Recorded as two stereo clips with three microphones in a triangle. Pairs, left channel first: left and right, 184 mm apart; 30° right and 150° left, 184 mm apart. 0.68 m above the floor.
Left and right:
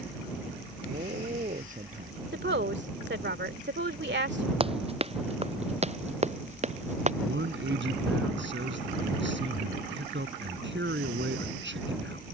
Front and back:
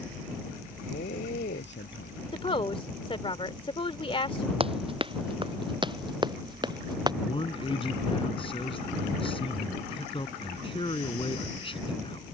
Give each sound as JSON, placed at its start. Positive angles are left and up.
{"t": 0.8, "sound": "a man speaking", "azimuth_deg": -45}
{"t": 2.3, "sound": "a woman speaking", "azimuth_deg": -90}
{"t": 4.6, "sound": "running footsteps", "azimuth_deg": -150}
{"t": 7.2, "sound": "a man speaking", "azimuth_deg": -90}